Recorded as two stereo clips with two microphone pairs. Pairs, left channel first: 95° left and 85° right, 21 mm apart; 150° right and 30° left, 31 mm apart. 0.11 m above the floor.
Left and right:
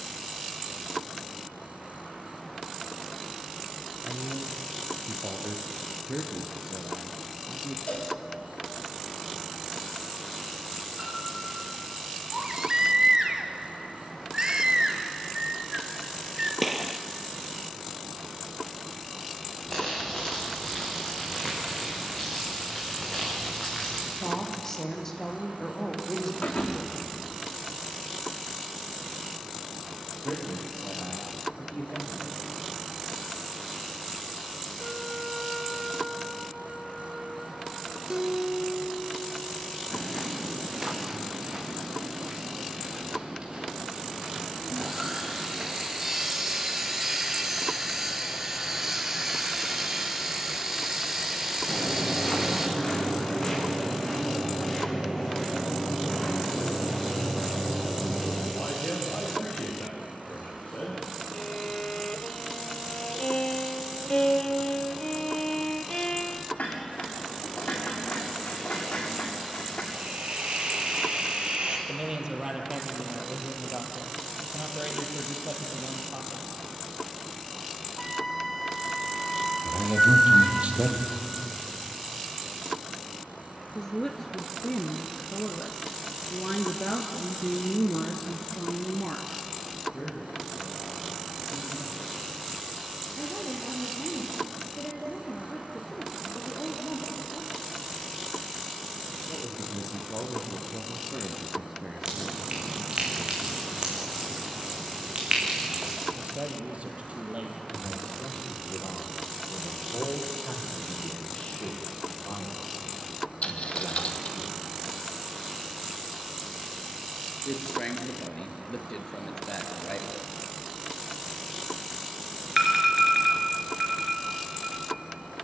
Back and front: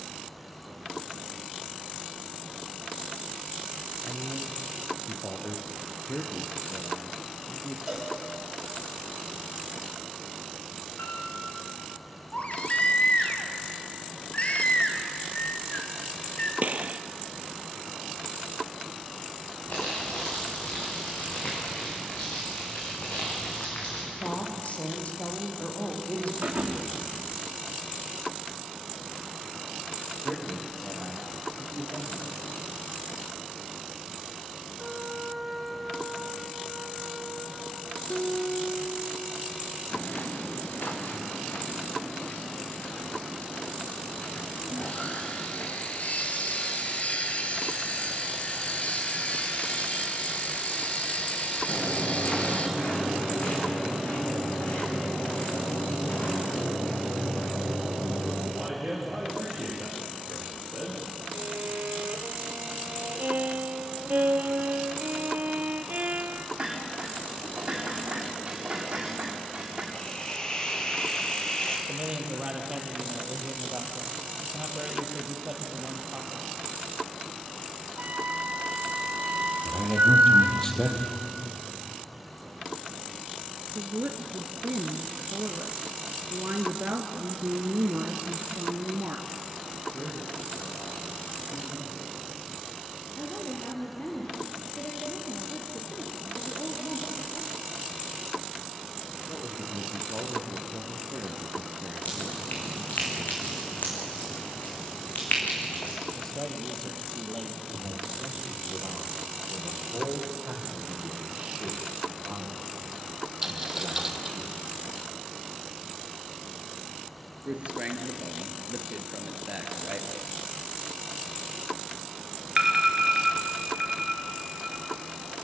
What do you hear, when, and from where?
4.0 s a man speaking: 125° right, 2 m
6.1 s a man speaking: 145° right, 1.8 m
7.9 s a cowbell: 115° left, 7 m
11.0 s a piano: 140° right, 8.5 m
12.3 s a baby crying: 125° right, 1.4 m
16.6 s a gunshot: straight ahead, 0.8 m
19.7 s crumpling: 175° right, 9 m
24.1 s a woman speaking: 165° left, 4 m
26.4 s a thud: 75° left, 5 m
30.2 s a man speaking: 135° left, 7 m
34.8 s a trumpet: 40° right, 5.5 m
38.1 s a guitar: 115° right, 0.7 m
39.9 s footsteps: 170° right, 3 m; by 45.7 s 120° right, 8.5 m
44.7 s sawing: 150° right, 2 m
51.7 s footsteps: 165° left, 8 m; by 58.4 s 175° right, 14.5 m
58.5 s a man speaking: 135° left, 5.5 m
61.3 s a violin: 50° left, 0.8 m
66.6 s dishes clattering: 90° left, 7.5 m
69.9 s a hiss: 95° right, 3.5 m
71.9 s a man speaking: 30° right, 3 m
78.0 s a flute: 10° left, 1.5 m
79.7 s a man speaking: 80° right, 3 m
83.8 s a woman speaking: 45° left, 1.5 m
89.9 s a man speaking: 170° right, 6.5 m
93.2 s a woman speaking: straight behind, 2.5 m
99.3 s a man speaking: 15° right, 2.5 m
102.0 s dripping: 130° right, 4 m
106.1 s a man speaking: 75° right, 3 m
107.7 s a man speaking: 80° left, 4.5 m
113.4 s a dropped coin: 105° left, 1.9 m
117.5 s a man speaking: 60° left, 2 m
122.6 s an alarm: 25° right, 2.5 m